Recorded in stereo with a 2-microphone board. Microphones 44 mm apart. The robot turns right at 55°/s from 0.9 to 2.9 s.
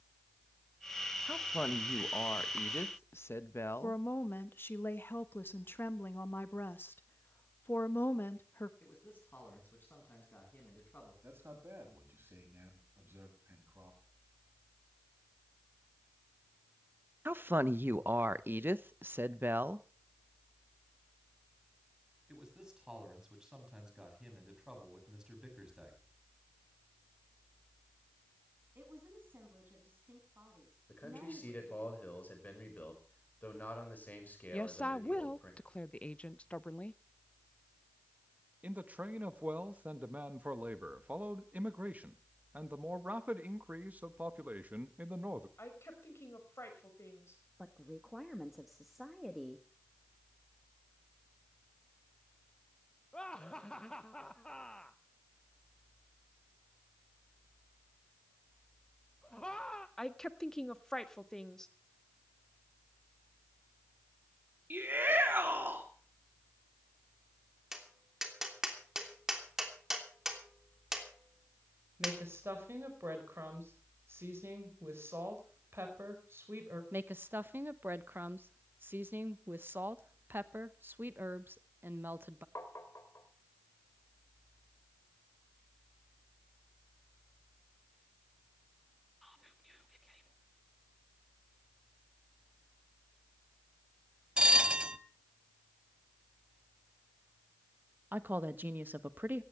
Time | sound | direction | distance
1.3 | a woman speaking | straight ahead | 0.8 m
3.8 | a woman speaking | 55° left (ahead or behind) | 1.3 m
8.8 | a man speaking | 45° left (ahead or behind) | 9.5 m
11.2 | a man speaking | 55° right (ahead or behind) | 7 m
17.2 | a woman speaking | 50° right (ahead or behind) | 0.7 m
22.3 | a man speaking | 15° right (ahead or behind) | 7 m
28.8 | a woman speaking | 50° right (ahead or behind) | 7.5 m
30.9 | a man speaking | 40° left (ahead or behind) | 5.5 m
34.5 | a woman speaking | 30° left (ahead or behind) | 0.5 m
38.6 | a man speaking | 35° right (ahead or behind) | 1.3 m
45.6 | a woman speaking | 75° left (ahead or behind) | 5.5 m
47.6 | a woman speaking | 5° right (ahead or behind) | 1.3 m
53.1 | laughter | 20° left (ahead or behind) | 0.9 m
60.0 | a woman speaking | 10° left (ahead or behind) | 1.3 m
64.7 | a shout | 50° right (ahead or behind) | 3 m
67.7 | tapping | 10° right (ahead or behind) | 3 m
72.0 | a woman speaking | 65° right (ahead or behind) | 4.5 m
76.9 | a woman speaking | 50° right (ahead or behind) | 1.1 m
82.5 | tapping | 85° left | 3 m
89.2 | whispering | centre (ahead or behind) | 2 m
94.4 | a bell | 25° right (ahead or behind) | 1.0 m
98.1 | a woman speaking | 45° right (ahead or behind) | 1.2 m